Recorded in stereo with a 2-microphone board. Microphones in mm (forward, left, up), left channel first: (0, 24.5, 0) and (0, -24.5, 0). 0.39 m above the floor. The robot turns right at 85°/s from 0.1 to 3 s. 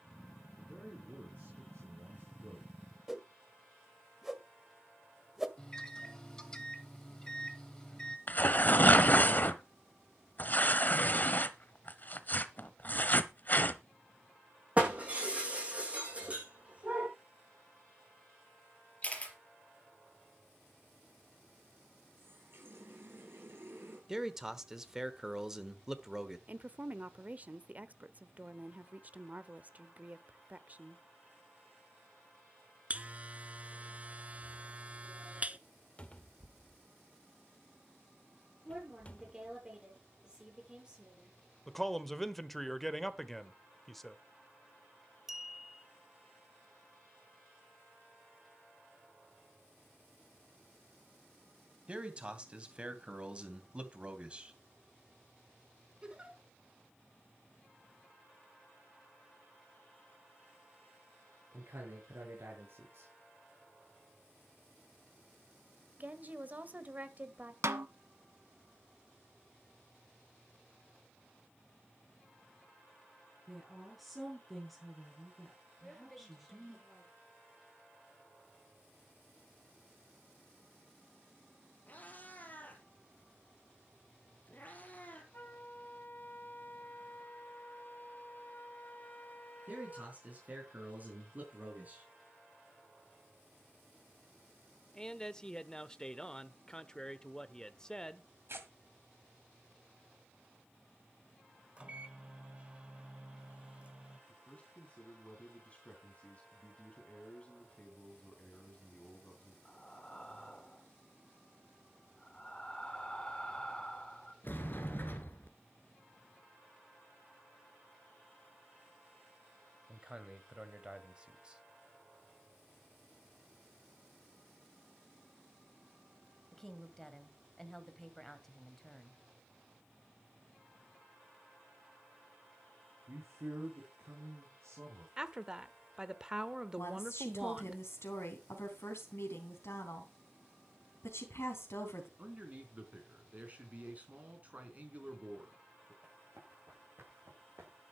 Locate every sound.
0.6 s a man speaking: 155° left, 5 m; by 2.7 s 25° right, 5 m
3.1 s a whoosh: 5° right (ahead or behind), 1.6 m
5.6 s a microwave: 15° left (ahead or behind), 1.9 m
8.3 s tearing paper: 40° left (ahead or behind), 1.0 m
14.8 s breaking glass: 30° right (ahead or behind), 7.5 m
19.0 s a camera shutter: 25° left (ahead or behind), 3.5 m
22.2 s a running tap: 60° right (ahead or behind), 5 m
24.1 s a man speaking: 10° right (ahead or behind), 1.2 m
26.5 s a woman speaking: 35° right (ahead or behind), 0.9 m
32.9 s a buzzer: 30° right (ahead or behind), 0.7 m
36.0 s a cupboard door: 25° left (ahead or behind), 1.2 m
38.6 s a woman speaking: 20° right (ahead or behind), 8 m
41.7 s a man speaking: 5° left (ahead or behind), 1.1 m
45.3 s a clink: 5° right (ahead or behind), 0.8 m
51.9 s a man speaking: 20° right (ahead or behind), 3 m
56.0 s a giggle: 20° right (ahead or behind), 4 m
61.5 s a man speaking: 65° right (ahead or behind), 6 m
66.0 s a woman speaking: 35° right (ahead or behind), 1.7 m
67.6 s a snare drum: 70° right (ahead or behind), 1.0 m
73.5 s a woman speaking: centre (ahead or behind), 7 m
75.8 s a woman speaking: 5° right (ahead or behind), 8 m
81.9 s a cat meowing: 35° left (ahead or behind), 3 m
85.3 s a flute: 40° left (ahead or behind), 2 m
89.7 s a man speaking: 35° right (ahead or behind), 5.5 m
94.9 s a man speaking: 15° left (ahead or behind), 0.8 m
98.5 s tearing paper: 60° right (ahead or behind), 2 m
101.8 s a microwave: 25° right (ahead or behind), 1.5 m
104.3 s a man speaking: 25° left (ahead or behind), 3 m
109.7 s breathing: 20° left (ahead or behind), 2.5 m
114.4 s a sliding door: 45° left (ahead or behind), 2.5 m
119.9 s a man speaking: 20° right (ahead or behind), 2 m
126.5 s a woman speaking: 5° left (ahead or behind), 2 m
133.1 s a man speaking: 65° right (ahead or behind), 3.5 m
135.2 s a woman speaking: 15° right (ahead or behind), 1.1 m
136.8 s a woman speaking: 65° left (ahead or behind), 3.5 m
142.2 s a man speaking: 35° right (ahead or behind), 4 m
146.0 s running footsteps: 55° right (ahead or behind), 8 m; by 147.8 s 65° right (ahead or behind), 6 m